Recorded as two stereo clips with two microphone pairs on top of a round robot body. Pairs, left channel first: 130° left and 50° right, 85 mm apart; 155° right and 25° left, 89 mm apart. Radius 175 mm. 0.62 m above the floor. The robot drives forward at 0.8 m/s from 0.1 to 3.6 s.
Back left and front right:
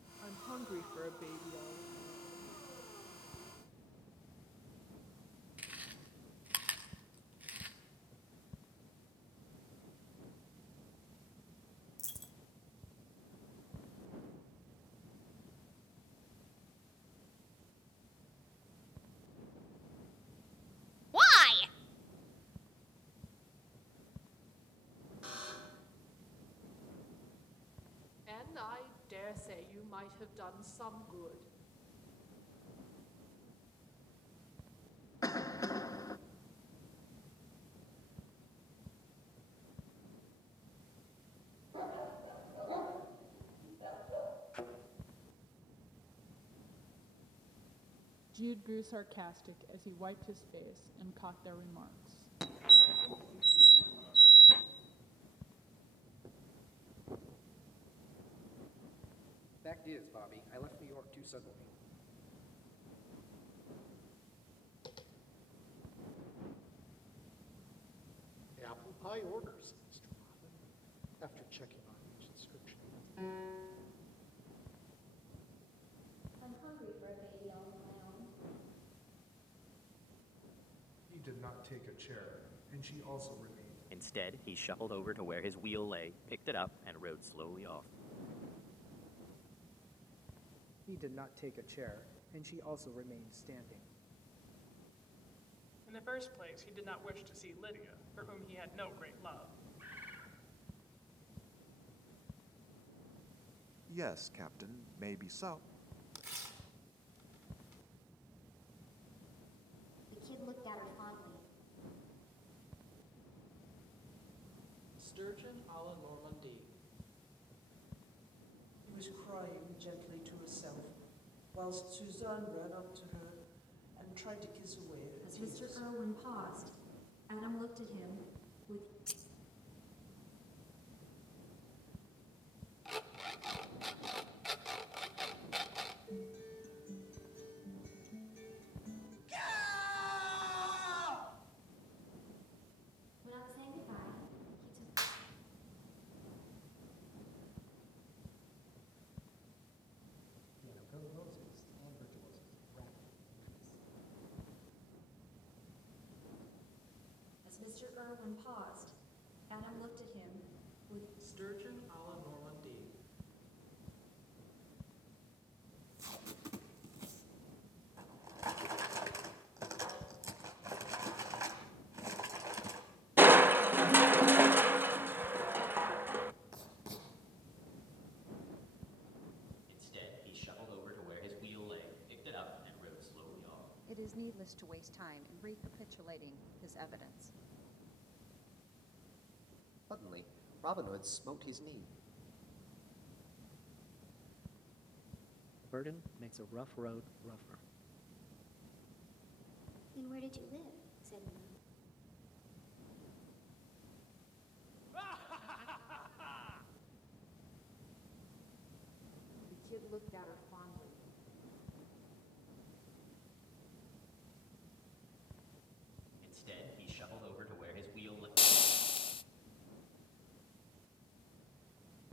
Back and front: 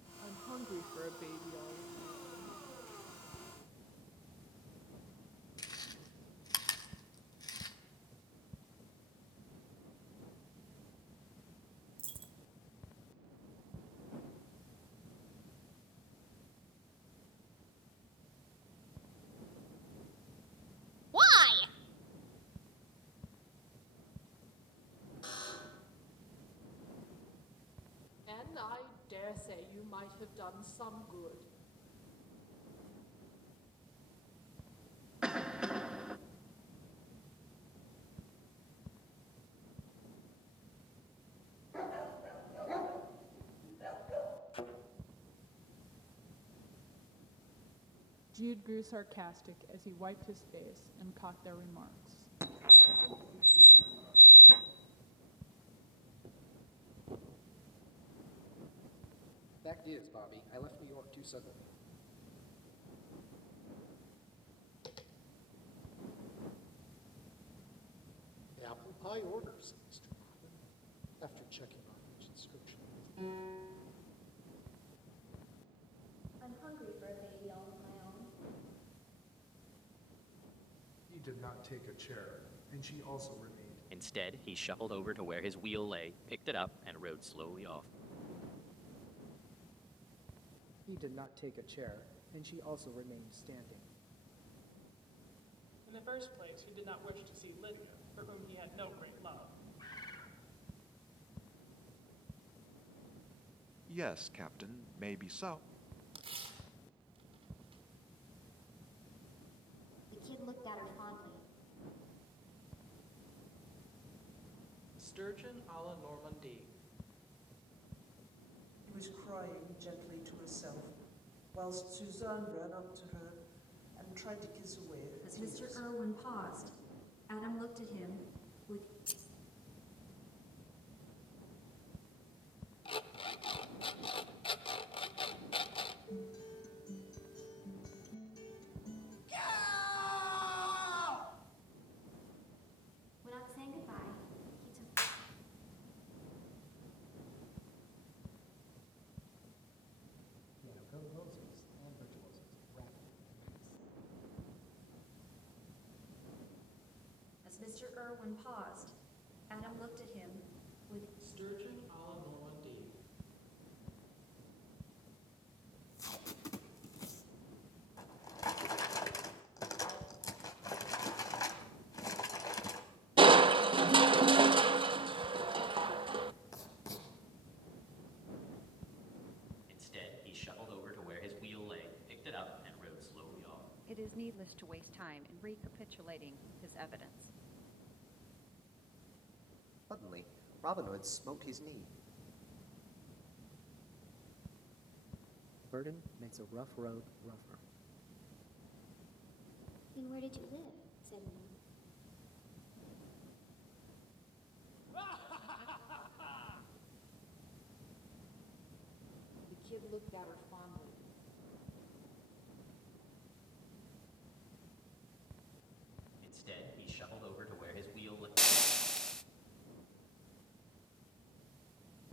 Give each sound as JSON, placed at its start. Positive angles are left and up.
{"t": 0.2, "sound": "a woman speaking", "azimuth_deg": 10, "distance_m": 1.0}
{"t": 5.6, "sound": "chewing", "azimuth_deg": -120, "distance_m": 2.0}
{"t": 12.0, "sound": "a dropped coin", "azimuth_deg": 45, "distance_m": 0.9}
{"t": 21.1, "sound": "a shout", "azimuth_deg": 45, "distance_m": 0.8}
{"t": 25.2, "sound": "a buzzer", "azimuth_deg": -125, "distance_m": 3.5}
{"t": 28.3, "sound": "a woman speaking", "azimuth_deg": -135, "distance_m": 2.5}
{"t": 35.2, "sound": "a cough", "azimuth_deg": 105, "distance_m": 1.1}
{"t": 41.7, "sound": "a dog barking", "azimuth_deg": -70, "distance_m": 4.5}
{"t": 44.5, "sound": "a thud", "azimuth_deg": -150, "distance_m": 2.5}
{"t": 48.3, "sound": "a woman speaking", "azimuth_deg": -20, "distance_m": 0.8}
{"t": 52.4, "sound": "a fire alarm", "azimuth_deg": 45, "distance_m": 1.6}
{"t": 56.0, "sound": "breathing", "azimuth_deg": 5, "distance_m": 1.1}
{"t": 59.6, "sound": "a man speaking", "azimuth_deg": -160, "distance_m": 2.5}
{"t": 64.8, "sound": "tapping", "azimuth_deg": 170, "distance_m": 0.6}
{"t": 68.6, "sound": "a man speaking", "azimuth_deg": -155, "distance_m": 2.5}
{"t": 73.2, "sound": "a piano", "azimuth_deg": 20, "distance_m": 6.0}
{"t": 76.4, "sound": "a woman speaking", "azimuth_deg": -50, "distance_m": 6.0}
{"t": 81.1, "sound": "a man speaking", "azimuth_deg": -110, "distance_m": 5.5}
{"t": 83.9, "sound": "a man speaking", "azimuth_deg": 120, "distance_m": 0.5}
{"t": 90.9, "sound": "a man speaking", "azimuth_deg": 5, "distance_m": 1.0}
{"t": 95.9, "sound": "a woman speaking", "azimuth_deg": 45, "distance_m": 2.5}
{"t": 99.8, "sound": "a bird", "azimuth_deg": -115, "distance_m": 3.0}
{"t": 103.9, "sound": "a man speaking", "azimuth_deg": -60, "distance_m": 0.7}
{"t": 106.2, "sound": "tearing paper", "azimuth_deg": 15, "distance_m": 5.5}
{"t": 110.1, "sound": "a woman speaking", "azimuth_deg": 165, "distance_m": 3.5}
{"t": 115.0, "sound": "a woman speaking", "azimuth_deg": -60, "distance_m": 3.5}
{"t": 118.9, "sound": "a woman speaking", "azimuth_deg": -35, "distance_m": 5.5}
{"t": 125.2, "sound": "a woman speaking", "azimuth_deg": -100, "distance_m": 9.0}
{"t": 129.1, "sound": "scissors", "azimuth_deg": -145, "distance_m": 2.5}
{"t": 132.8, "sound": "an alarm clock", "azimuth_deg": -135, "distance_m": 0.9}
{"t": 136.1, "sound": "a guitar", "azimuth_deg": -115, "distance_m": 5.0}
{"t": 139.3, "sound": "a scream", "azimuth_deg": -130, "distance_m": 6.0}
{"t": 143.2, "sound": "a woman speaking", "azimuth_deg": -65, "distance_m": 6.5}
{"t": 145.0, "sound": "a clap", "azimuth_deg": -95, "distance_m": 2.5}
{"t": 150.6, "sound": "a man speaking", "azimuth_deg": 170, "distance_m": 4.0}
{"t": 157.4, "sound": "a woman speaking", "azimuth_deg": -60, "distance_m": 6.0}
{"t": 161.2, "sound": "a woman speaking", "azimuth_deg": 10, "distance_m": 8.5}
{"t": 165.7, "sound": "tape being pulled", "azimuth_deg": -105, "distance_m": 1.6}
{"t": 168.0, "sound": "a drawer", "azimuth_deg": -105, "distance_m": 1.4}
{"t": 173.2, "sound": "crushing", "azimuth_deg": 20, "distance_m": 0.6}
{"t": 176.5, "sound": "writing", "azimuth_deg": -105, "distance_m": 3.5}
{"t": 179.7, "sound": "a man speaking", "azimuth_deg": -70, "distance_m": 6.5}
{"t": 183.9, "sound": "a woman speaking", "azimuth_deg": -45, "distance_m": 1.3}
{"t": 189.9, "sound": "a man speaking", "azimuth_deg": -25, "distance_m": 1.5}
{"t": 195.7, "sound": "a man speaking", "azimuth_deg": 60, "distance_m": 0.6}
{"t": 199.9, "sound": "a woman speaking", "azimuth_deg": -145, "distance_m": 3.5}
{"t": 204.9, "sound": "laughter", "azimuth_deg": -145, "distance_m": 1.7}
{"t": 209.5, "sound": "a woman speaking", "azimuth_deg": -175, "distance_m": 2.5}
{"t": 216.2, "sound": "a man speaking", "azimuth_deg": -105, "distance_m": 6.0}
{"t": 218.4, "sound": "frying", "azimuth_deg": 120, "distance_m": 0.6}